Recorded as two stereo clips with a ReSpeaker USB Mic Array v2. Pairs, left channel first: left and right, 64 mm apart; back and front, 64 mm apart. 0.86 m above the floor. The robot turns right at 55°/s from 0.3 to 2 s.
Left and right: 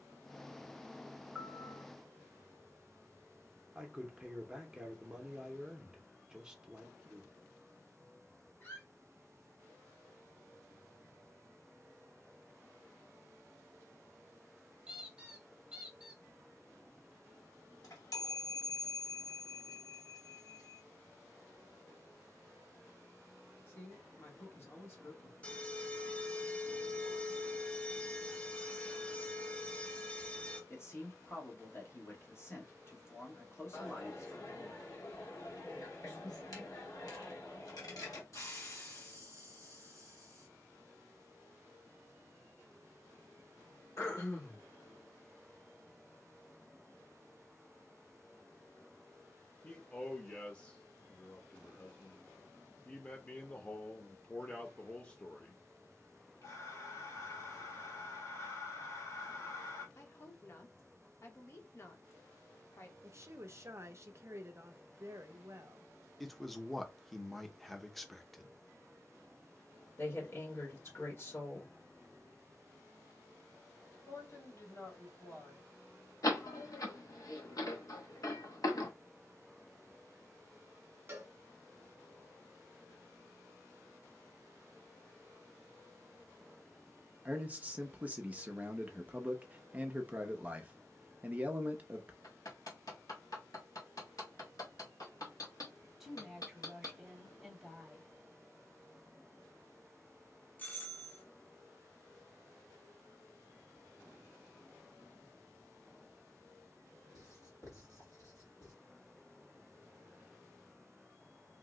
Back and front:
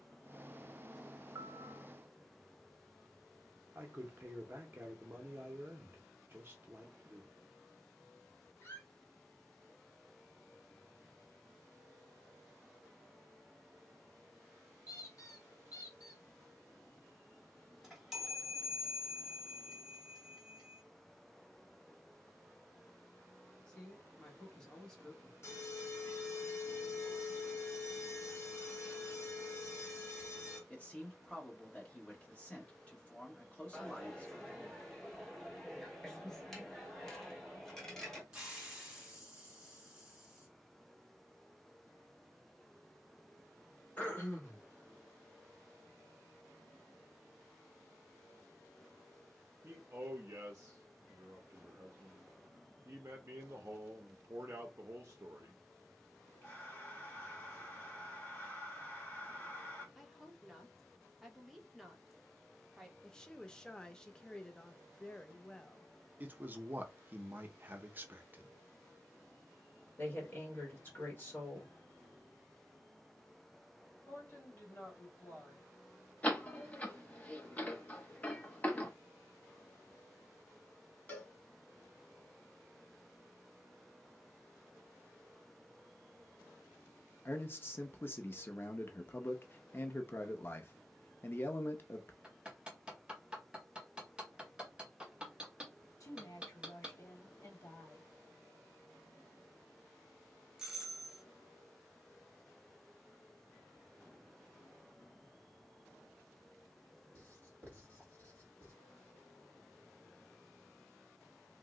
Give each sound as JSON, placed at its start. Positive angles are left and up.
{"t": 1.4, "sound": "a piano", "azimuth_deg": -20, "distance_m": 0.6}
{"t": 3.8, "sound": "a man speaking", "azimuth_deg": -20, "distance_m": 0.6}
{"t": 8.6, "sound": "a squeak", "azimuth_deg": 140, "distance_m": 0.9}
{"t": 14.9, "sound": "a squeak", "azimuth_deg": -165, "distance_m": 0.7}
{"t": 17.8, "sound": "a chime", "azimuth_deg": 85, "distance_m": 1.4}
{"t": 23.7, "sound": "a man speaking", "azimuth_deg": 110, "distance_m": 1.3}
{"t": 25.4, "sound": "an alarm", "azimuth_deg": 145, "distance_m": 1.5}
{"t": 30.7, "sound": "a man speaking", "azimuth_deg": 120, "distance_m": 1.3}
{"t": 33.7, "sound": "a dropped coin", "azimuth_deg": 100, "distance_m": 1.1}
{"t": 38.3, "sound": "a hiss", "azimuth_deg": 80, "distance_m": 1.7}
{"t": 44.0, "sound": "throat clearing", "azimuth_deg": 120, "distance_m": 1.4}
{"t": 49.6, "sound": "a man speaking", "azimuth_deg": 30, "distance_m": 0.5}
{"t": 56.4, "sound": "breathing", "azimuth_deg": 120, "distance_m": 1.6}
{"t": 60.0, "sound": "a woman speaking", "azimuth_deg": 90, "distance_m": 0.9}
{"t": 63.0, "sound": "a woman speaking", "azimuth_deg": -105, "distance_m": 0.5}
{"t": 66.2, "sound": "a man speaking", "azimuth_deg": 5, "distance_m": 0.5}
{"t": 70.0, "sound": "a woman speaking", "azimuth_deg": 130, "distance_m": 1.4}
{"t": 74.1, "sound": "a woman speaking", "azimuth_deg": 125, "distance_m": 1.9}
{"t": 76.2, "sound": "a door slam", "azimuth_deg": 115, "distance_m": 0.7}
{"t": 81.1, "sound": "a cowbell", "azimuth_deg": -130, "distance_m": 1.2}
{"t": 87.2, "sound": "a man speaking", "azimuth_deg": -150, "distance_m": 0.6}
{"t": 92.2, "sound": "hammering", "azimuth_deg": 75, "distance_m": 1.8}
{"t": 96.0, "sound": "a woman speaking", "azimuth_deg": -175, "distance_m": 1.1}
{"t": 100.6, "sound": "a doorbell", "azimuth_deg": 70, "distance_m": 0.7}
{"t": 107.1, "sound": "writing", "azimuth_deg": 115, "distance_m": 1.9}